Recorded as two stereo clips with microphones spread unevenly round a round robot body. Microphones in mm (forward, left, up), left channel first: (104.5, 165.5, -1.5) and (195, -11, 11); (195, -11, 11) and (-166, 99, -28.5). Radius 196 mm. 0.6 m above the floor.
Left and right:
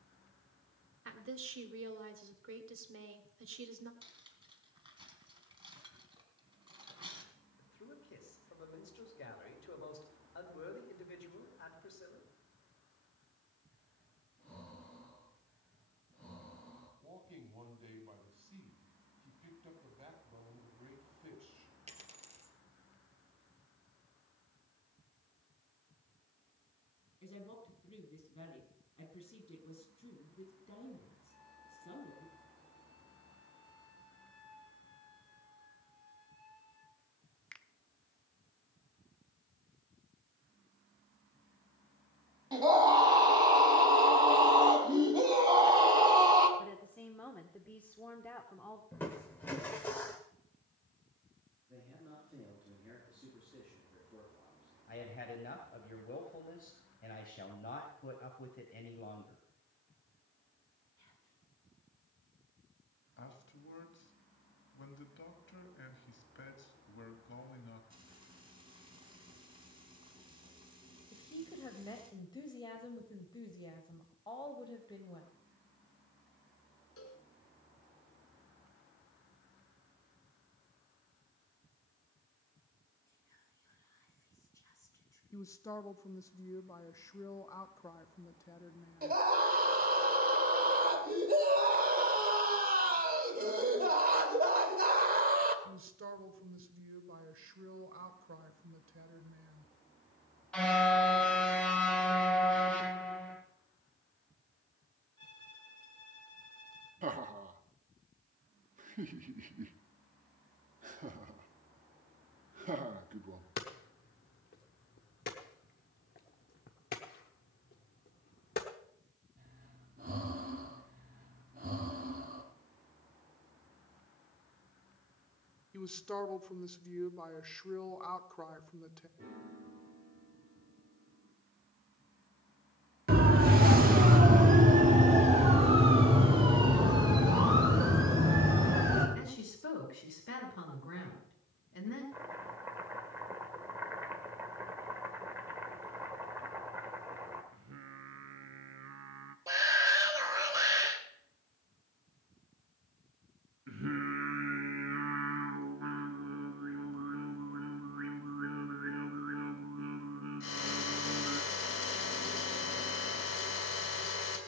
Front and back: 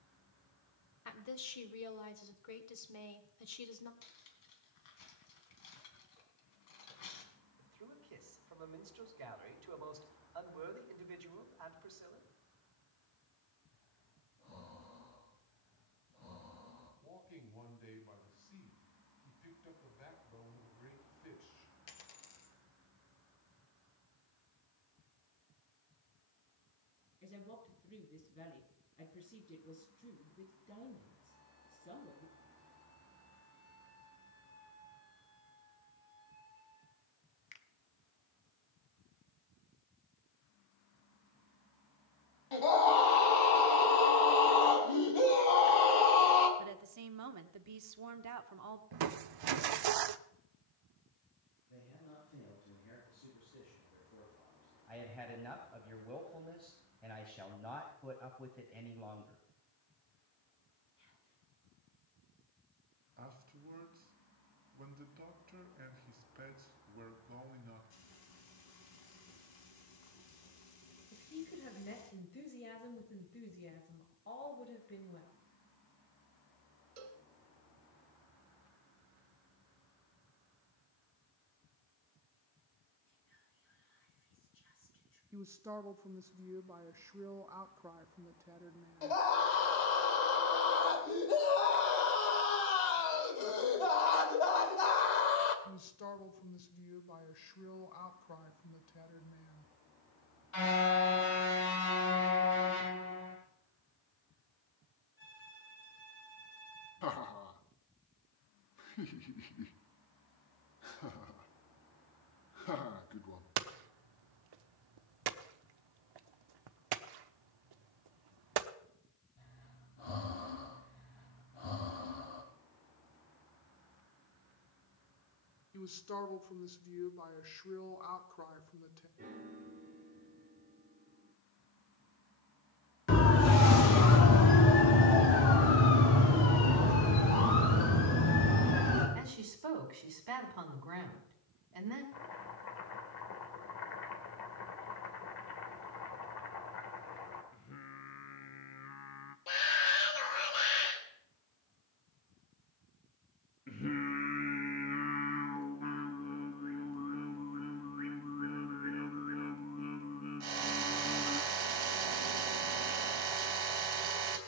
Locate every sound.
1.1 s a woman speaking: 70° right, 1.8 m
4.0 s cutlery clinking: 5° left, 3.5 m
7.6 s a man speaking: 140° left, 2.5 m
13.7 s breathing: 35° left, 8.5 m
17.0 s a man speaking: straight ahead, 5 m
21.9 s a dropped coin: 5° right, 2.5 m
27.2 s a woman speaking: 55° left, 7 m
31.3 s a flute: 50° left, 7.5 m
37.5 s a finger snap: 45° left, 0.9 m
42.5 s a scream: 10° left, 5 m
46.6 s a woman speaking: 160° right, 1.0 m
48.9 s crushing: 160° right, 0.6 m
51.7 s a man speaking: 20° left, 9 m
54.9 s a man speaking: 70° left, 3 m
61.0 s whispering: 45° left, 8 m
63.2 s a man speaking: 95° left, 3 m
67.9 s frying: 5° left, 4.5 m
71.1 s a woman speaking: 50° left, 2.5 m
77.0 s a cowbell: 165° left, 1.9 m
83.1 s whispering: 40° left, 6.5 m
85.3 s a man speaking: 115° left, 0.6 m
89.0 s a scream: 20° right, 3 m
95.7 s a man speaking: 55° right, 2 m
100.5 s a car horn: 30° left, 8 m
105.2 s a violin: 50° left, 7.5 m
107.0 s laughter: 40° right, 1.0 m
113.6 s hammering: 160° left, 0.8 m
119.4 s breathing: 15° right, 3.5 m
125.7 s a man speaking: 35° left, 1.7 m
129.2 s a piano: 130° right, 1.5 m
133.1 s a siren: 70° right, 2 m; by 139.1 s 15° left, 5 m
139.2 s a woman speaking: 145° left, 2.5 m
142.1 s chopping: 15° left, 2.5 m
147.5 s singing: 75° right, 0.5 m
149.5 s a shout: 10° left, 1.4 m
153.7 s singing: 85° right, 1.8 m
160.4 s a drill: 145° left, 3 m